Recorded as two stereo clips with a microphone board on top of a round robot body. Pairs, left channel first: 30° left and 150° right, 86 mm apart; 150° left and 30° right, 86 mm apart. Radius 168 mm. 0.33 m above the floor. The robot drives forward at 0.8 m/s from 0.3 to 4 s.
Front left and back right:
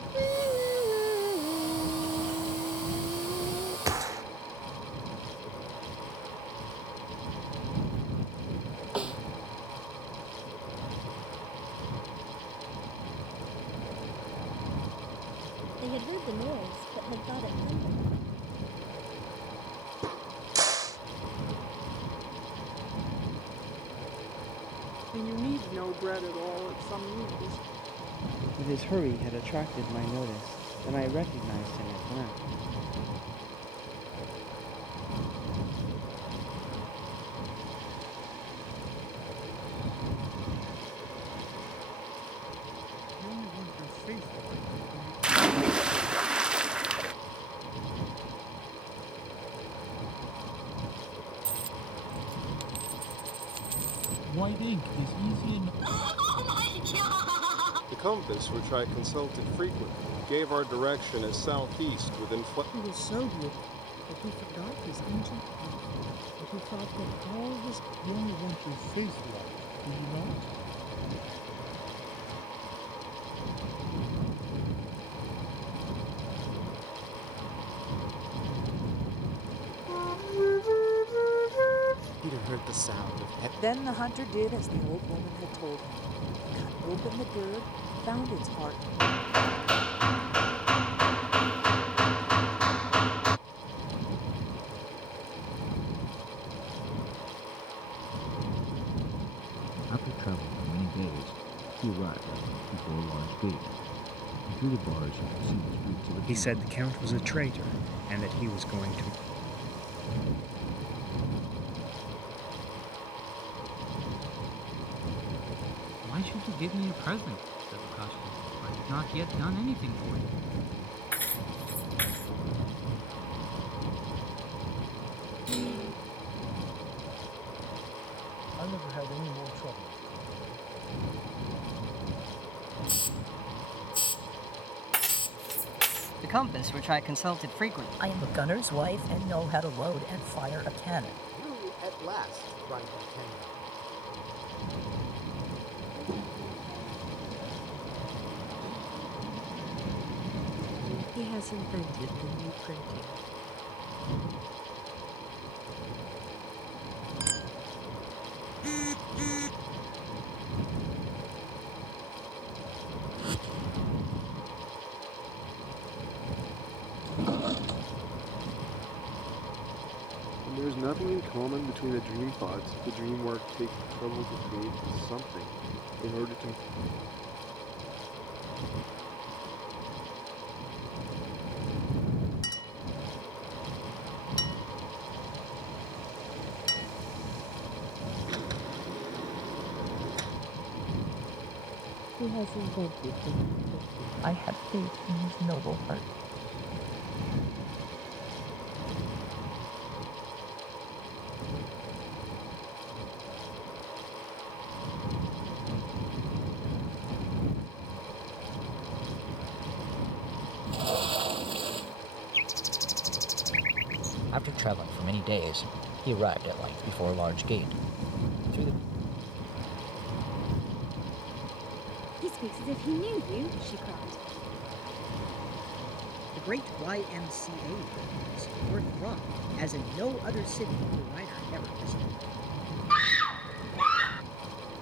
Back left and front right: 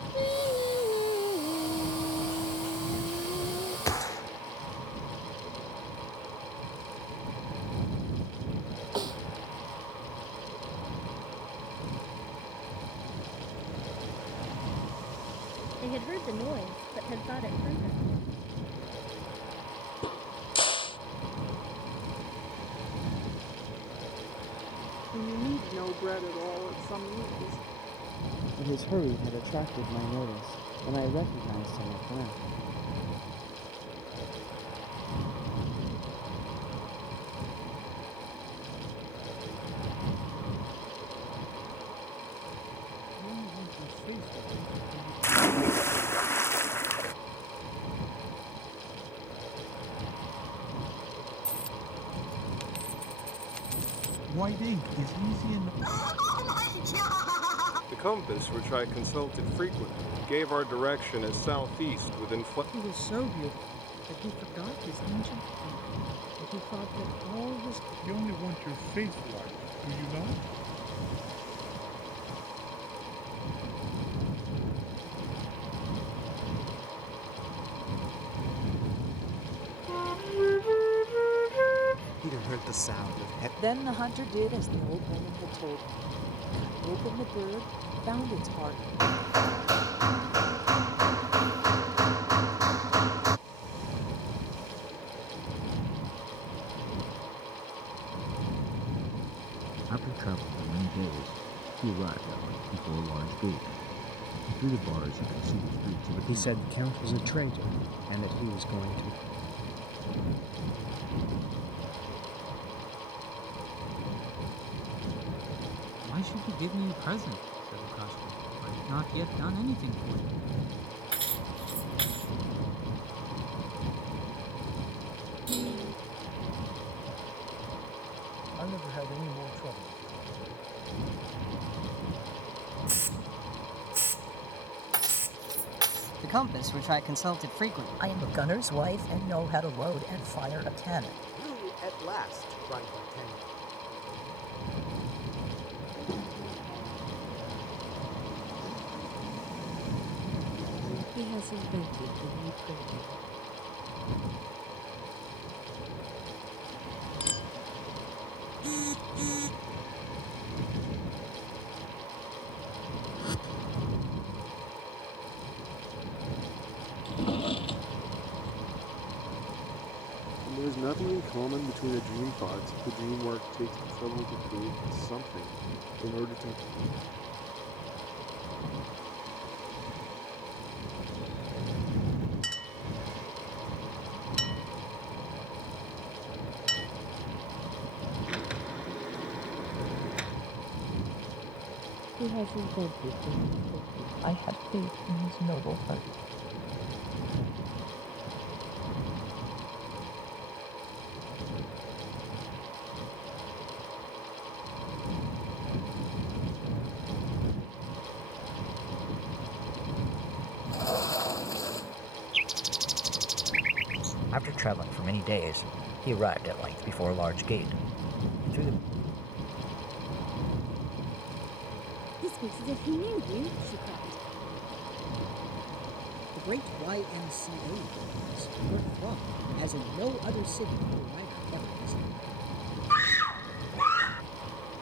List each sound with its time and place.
0.1 s singing: 155° left; by 3.8 s 165° left
3.9 s a gunshot: straight behind
8.9 s a snare drum: 70° right
15.8 s a woman speaking: 135° right
20.0 s a crack: 165° left
25.1 s a woman speaking: 115° left
28.6 s a man speaking: 110° left
43.2 s a man speaking: 155° left
45.2 s a splash: 140° left
51.5 s a dropped coin: 130° right
54.3 s a man speaking: 20° left
55.8 s laughter: 160° right
57.9 s a man speaking: 150° right
62.7 s a woman speaking: 75° left
68.0 s a man speaking: 40° left
79.9 s a flute: 75° left
82.2 s a man speaking: 165° right
83.6 s a woman speaking: 15° right
89.0 s hammering: 45° right
99.9 s a man speaking: 15° left
106.3 s a man speaking: 120° left
116.0 s a man speaking: 75° right
121.1 s keys jangling: 35° right
125.5 s a clunk: 50° right
128.6 s a man speaking: 90° left
132.9 s a hiss: 35° left
134.9 s keys jangling: 60° right
136.2 s a man speaking: 70° right
138.0 s a woman speaking: 85° right
141.3 s a man speaking: 165° right
145.8 s a child speaking: 160° right
151.2 s a woman speaking: 55° right
157.2 s a clink: 155° left
158.6 s a phone buzzing: 45° right
163.1 s a whoosh: 170° right
167.1 s a drawer: 160° left
170.5 s a man speaking: 140° left
182.4 s a clink: 70° left
188.3 s a sliding door: 110° right
192.2 s a woman speaking: 10° left
194.2 s a woman speaking: 150° left
210.7 s a sliding door: 160° right
212.3 s a bird: 50° left
214.3 s a man speaking: 150° right
222.2 s a woman speaking: 45° right
226.4 s a man speaking: 50° right
232.9 s a scream: 100° left